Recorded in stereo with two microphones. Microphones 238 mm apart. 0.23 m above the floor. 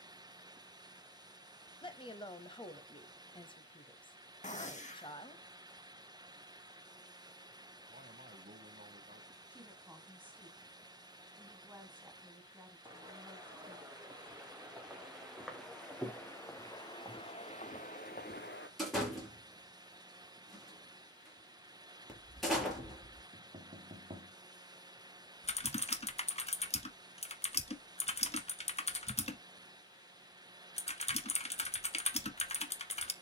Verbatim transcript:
"Let me alone the whole of you," answered Peters. "Hey, child." Why am I rolling all about? Peter called him stupid, and he glanced at me with gratitude and no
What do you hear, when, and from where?
1.8 s a woman speaking: 20° left (ahead or behind), 1.0 m
4.4 s a gunshot: 30° left (ahead or behind), 1.1 m
7.9 s a man speaking: 40° right (ahead or behind), 1.3 m
9.5 s a woman speaking: 5° right (ahead or behind), 2.5 m
12.8 s footsteps: 15° right (ahead or behind), 4 m; by 18.7 s 50° left (ahead or behind), 1.6 m
18.8 s a door slam: centre (ahead or behind), 4.5 m
23.3 s knocking: 25° right (ahead or behind), 1.5 m
25.4 s typing on a keyboard: 25° left (ahead or behind), 0.7 m